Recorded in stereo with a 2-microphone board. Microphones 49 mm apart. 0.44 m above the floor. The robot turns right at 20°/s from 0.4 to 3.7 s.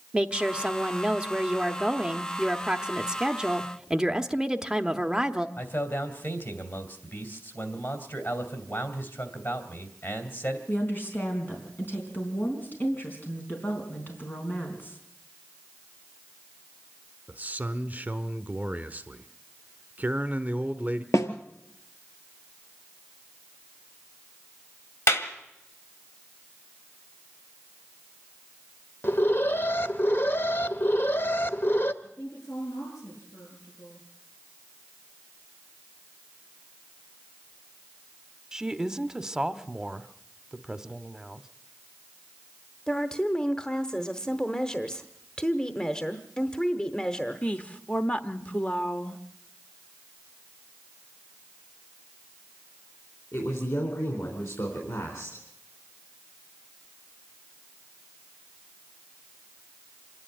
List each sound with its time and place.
0.1 s a woman speaking: 20° right (ahead or behind), 0.9 m; by 5.5 s 10° right (ahead or behind), 0.9 m
5.6 s a man speaking: 55° left (ahead or behind), 3 m
10.7 s a woman speaking: 40° left (ahead or behind), 4 m
17.3 s a man speaking: 35° right (ahead or behind), 1.1 m
21.1 s a snare drum: 85° left, 1.6 m
25.1 s a clap: 60° left (ahead or behind), 1.7 m
29.0 s an alarm: 45° left (ahead or behind), 0.9 m
32.0 s a woman speaking: 70° left (ahead or behind), 7 m
38.5 s a woman speaking: 10° right (ahead or behind), 0.9 m
42.9 s a woman speaking: 15° left (ahead or behind), 1.0 m
47.4 s a woman speaking: 30° left (ahead or behind), 1.0 m
53.3 s a man speaking: 75° left (ahead or behind), 4 m